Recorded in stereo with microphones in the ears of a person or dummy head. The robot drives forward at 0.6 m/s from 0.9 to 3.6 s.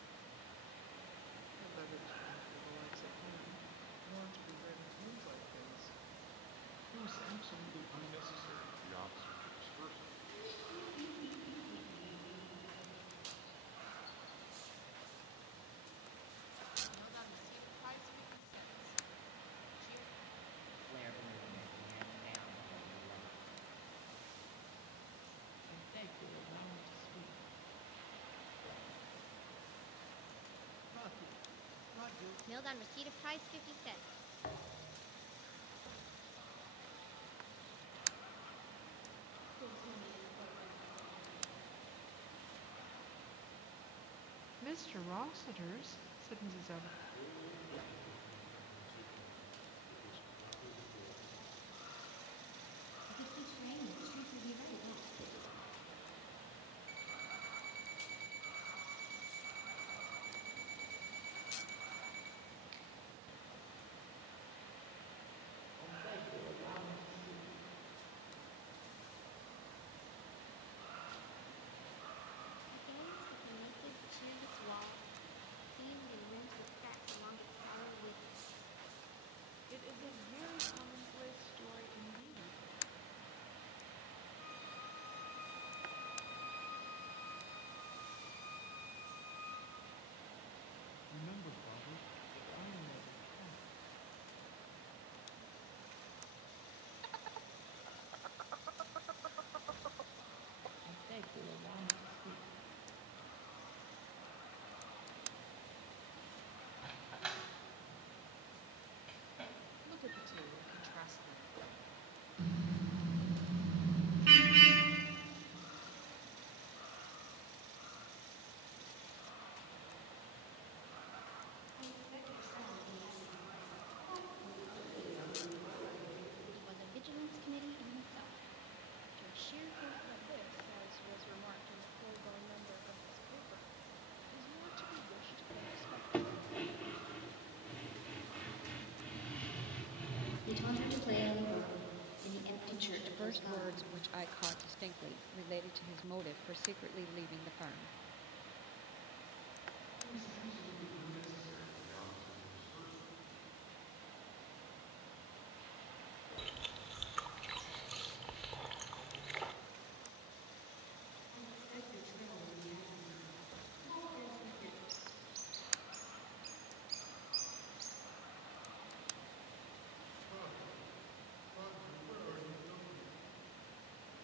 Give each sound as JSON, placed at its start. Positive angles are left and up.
{"t": 1.6, "sound": "a woman speaking", "side_deg": -80, "distance_m": 2.5}
{"t": 6.9, "sound": "a man speaking", "side_deg": -25, "distance_m": 2.0}
{"t": 10.3, "sound": "laughter", "side_deg": 40, "distance_m": 5.5}
{"t": 16.9, "sound": "a woman speaking", "side_deg": 75, "distance_m": 1.3}
{"t": 20.7, "sound": "a man speaking", "side_deg": -60, "distance_m": 3.5}
{"t": 25.7, "sound": "a woman speaking", "side_deg": 50, "distance_m": 1.5}
{"t": 30.9, "sound": "a man speaking", "side_deg": -80, "distance_m": 2.0}
{"t": 32.5, "sound": "a woman speaking", "side_deg": 0, "distance_m": 0.5}
{"t": 34.4, "sound": "a thud", "side_deg": 30, "distance_m": 1.3}
{"t": 39.6, "sound": "a woman speaking", "side_deg": -40, "distance_m": 3.5}
{"t": 44.6, "sound": "a woman speaking", "side_deg": -5, "distance_m": 0.7}
{"t": 47.0, "sound": "a man speaking", "side_deg": 65, "distance_m": 4.0}
{"t": 53.1, "sound": "a woman speaking", "side_deg": 80, "distance_m": 2.5}
{"t": 55.2, "sound": "writing", "side_deg": -30, "distance_m": 8.0}
{"t": 56.9, "sound": "an alarm clock", "side_deg": -20, "distance_m": 5.0}
{"t": 62.7, "sound": "a finger snap", "side_deg": -65, "distance_m": 6.5}
{"t": 65.8, "sound": "a woman speaking", "side_deg": -20, "distance_m": 5.0}
{"t": 72.7, "sound": "a woman speaking", "side_deg": 55, "distance_m": 1.0}
{"t": 79.7, "sound": "a woman speaking", "side_deg": -10, "distance_m": 1.4}
{"t": 84.3, "sound": "a violin", "side_deg": 45, "distance_m": 3.5}
{"t": 91.1, "sound": "a man speaking", "side_deg": 40, "distance_m": 1.3}
{"t": 97.0, "sound": "laughter", "side_deg": -75, "distance_m": 0.7}
{"t": 100.8, "sound": "a woman speaking", "side_deg": -40, "distance_m": 1.9}
{"t": 106.8, "sound": "a dog barking", "side_deg": -5, "distance_m": 3.0}
{"t": 109.8, "sound": "a woman speaking", "side_deg": -70, "distance_m": 2.0}
{"t": 112.4, "sound": "a car horn", "side_deg": -60, "distance_m": 9.5}
{"t": 121.8, "sound": "a woman speaking", "side_deg": -80, "distance_m": 10.0}
{"t": 124.4, "sound": "a woman speaking", "side_deg": -15, "distance_m": 8.0}
{"t": 126.5, "sound": "a woman speaking", "side_deg": -60, "distance_m": 2.5}
{"t": 130.0, "sound": "a woman speaking", "side_deg": -55, "distance_m": 1.6}
{"t": 135.5, "sound": "cutlery clinking", "side_deg": 10, "distance_m": 2.5}
{"t": 140.5, "sound": "a woman speaking", "side_deg": 55, "distance_m": 4.5}
{"t": 143.1, "sound": "a woman speaking", "side_deg": -15, "distance_m": 0.6}
{"t": 150.0, "sound": "a man speaking", "side_deg": 5, "distance_m": 8.0}
{"t": 156.4, "sound": "chewing", "side_deg": 0, "distance_m": 1.4}
{"t": 161.3, "sound": "a woman speaking", "side_deg": 55, "distance_m": 6.5}
{"t": 164.9, "sound": "a bird", "side_deg": -55, "distance_m": 5.0}
{"t": 170.3, "sound": "a man speaking", "side_deg": -70, "distance_m": 7.5}